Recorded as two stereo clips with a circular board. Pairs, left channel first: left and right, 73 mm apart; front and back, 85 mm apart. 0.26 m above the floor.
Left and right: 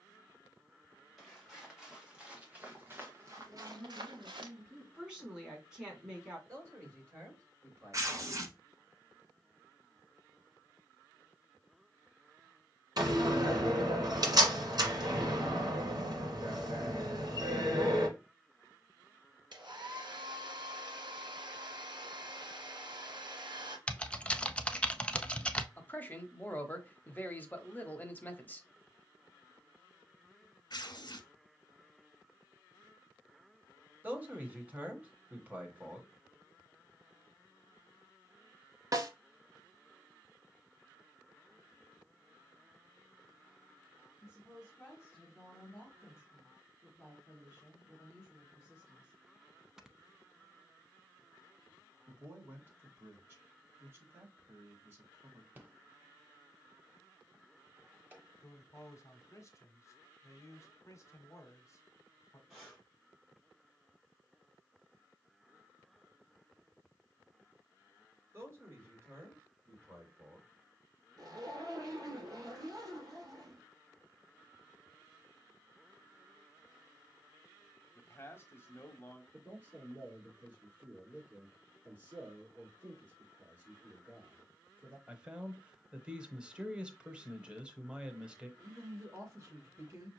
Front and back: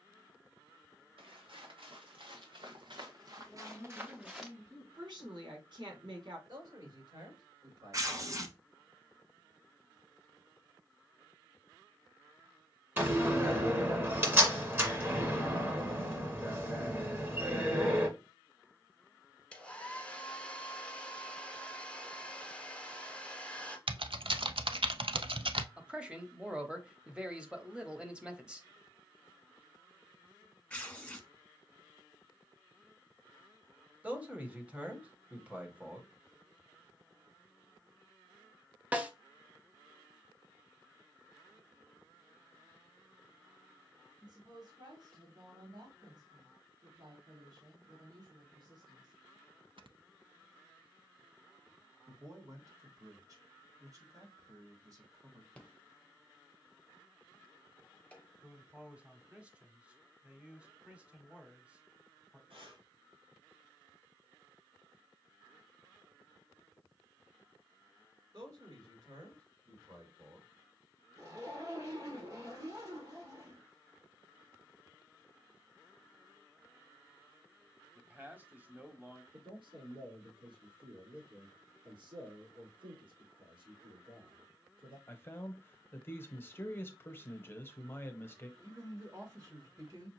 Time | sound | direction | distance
1.2 | footsteps | straight behind | 2.5 m
3.5 | a woman speaking | 135° right | 3.5 m
4.9 | a woman speaking | 170° right | 2.5 m
6.5 | a man speaking | 150° right | 4 m
7.9 | tearing paper | 135° right | 1.1 m
13.0 | a door slam | 115° right | 1.8 m
19.5 | a hair dryer | 80° right | 1.3 m
23.9 | typing on a keyboard | 165° left | 0.5 m
25.8 | a man speaking | 120° left | 0.9 m
30.7 | tearing paper | 75° left | 0.9 m
34.0 | a man speaking | 130° right | 1.1 m
38.9 | a snare drum | 110° right | 0.8 m
44.2 | a woman speaking | 175° right | 2 m
49.8 | snoring | 170° right | 0.6 m
52.1 | a man speaking | 145° right | 2.5 m
55.5 | a rattle | 60° right | 1.0 m
58.4 | a man speaking | 110° left | 1.2 m
62.5 | breathing | straight behind | 2.5 m
68.3 | a man speaking | 145° right | 3 m
71.2 | a zipper | 130° right | 2 m
78.0 | a man speaking | 125° left | 1.3 m
79.3 | a man speaking | 155° right | 3.5 m
85.1 | a man speaking | 25° right | 1.0 m
88.6 | a man speaking | 140° right | 3 m